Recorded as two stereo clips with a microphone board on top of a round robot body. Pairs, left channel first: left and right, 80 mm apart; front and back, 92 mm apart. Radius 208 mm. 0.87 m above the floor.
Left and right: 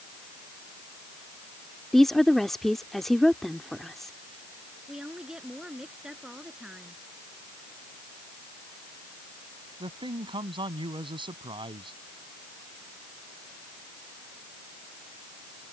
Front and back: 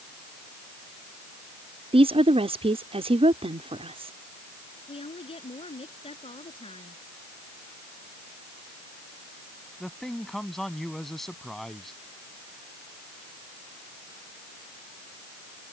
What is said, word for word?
These are the recipes as he wrote them for us. We only get more mixed up all the time. The thing comes on you as a surprise.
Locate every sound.
1.9 s a woman speaking: 175° left
4.9 s a woman speaking: 10° right
9.8 s a man speaking: 85° right